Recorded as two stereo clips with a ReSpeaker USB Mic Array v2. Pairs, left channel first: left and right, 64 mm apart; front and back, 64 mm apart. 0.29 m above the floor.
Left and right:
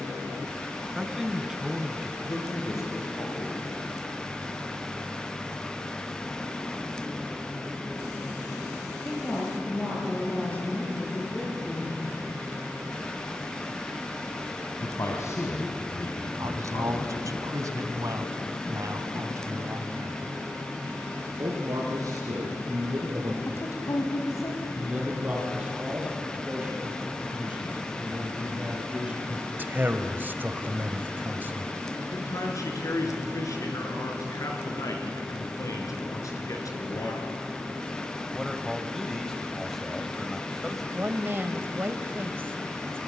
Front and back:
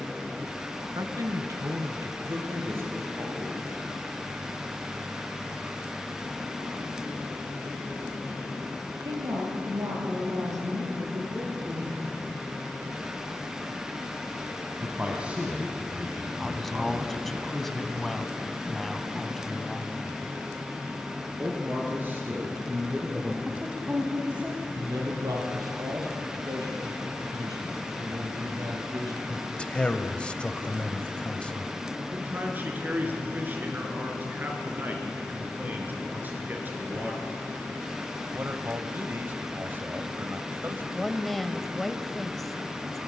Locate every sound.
0.8 s a man speaking: 175° right, 2.5 m
2.2 s a man speaking: 130° left, 7 m
9.0 s a woman speaking: 155° left, 8 m
14.8 s a man speaking: 110° left, 3 m
16.4 s a woman speaking: 85° right, 2 m
21.4 s a man speaking: 120° right, 4.5 m
23.4 s a woman speaking: 110° left, 2 m
24.8 s a man speaking: 160° right, 7 m
29.3 s a man speaking: 60° right, 1.3 m
32.1 s a man speaking: 120° left, 4.5 m
38.3 s a man speaking: 170° left, 1.7 m
40.9 s a woman speaking: 85° right, 1.4 m